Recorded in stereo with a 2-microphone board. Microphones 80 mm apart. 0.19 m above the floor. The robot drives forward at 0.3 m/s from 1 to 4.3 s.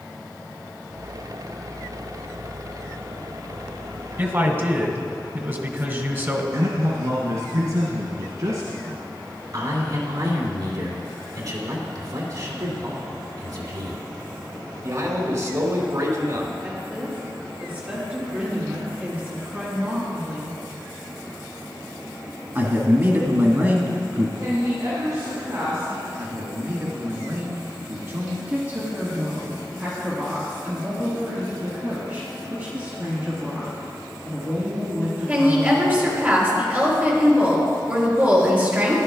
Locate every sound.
4.2 s a man speaking: 30° right (ahead or behind), 1.2 m
6.5 s a man speaking: 50° right (ahead or behind), 1.9 m
9.5 s a man speaking: 60° right (ahead or behind), 3 m
14.8 s a man speaking: 50° right (ahead or behind), 2.5 m
16.6 s a woman speaking: 20° right (ahead or behind), 4 m
22.6 s a man speaking: 30° right (ahead or behind), 1.7 m
24.4 s a woman speaking: 50° right (ahead or behind), 3.5 m
26.2 s a man speaking: 35° right (ahead or behind), 2 m
28.5 s a woman speaking: 25° right (ahead or behind), 2.5 m
35.3 s a woman speaking: 25° right (ahead or behind), 3.5 m